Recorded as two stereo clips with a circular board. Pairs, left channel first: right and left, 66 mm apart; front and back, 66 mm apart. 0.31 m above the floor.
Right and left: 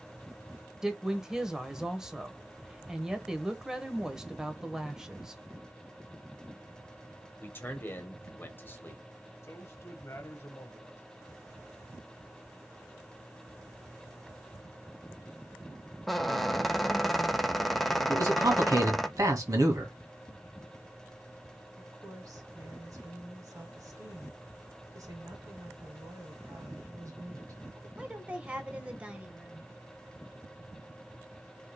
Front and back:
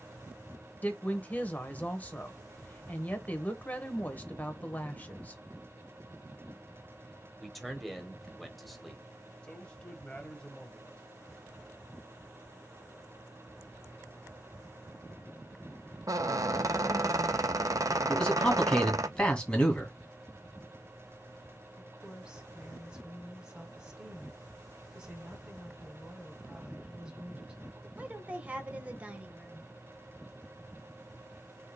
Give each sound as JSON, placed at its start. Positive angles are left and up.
{"t": 0.8, "sound": "a woman speaking", "azimuth_deg": 20, "distance_m": 1.0}
{"t": 7.4, "sound": "a man speaking", "azimuth_deg": -85, "distance_m": 1.3}
{"t": 9.4, "sound": "a man speaking", "azimuth_deg": -65, "distance_m": 1.4}
{"t": 16.1, "sound": "a squeak", "azimuth_deg": -175, "distance_m": 0.5}
{"t": 18.1, "sound": "a man speaking", "azimuth_deg": 75, "distance_m": 1.9}
{"t": 21.8, "sound": "a woman speaking", "azimuth_deg": 105, "distance_m": 2.0}
{"t": 28.0, "sound": "a woman speaking", "azimuth_deg": 140, "distance_m": 1.0}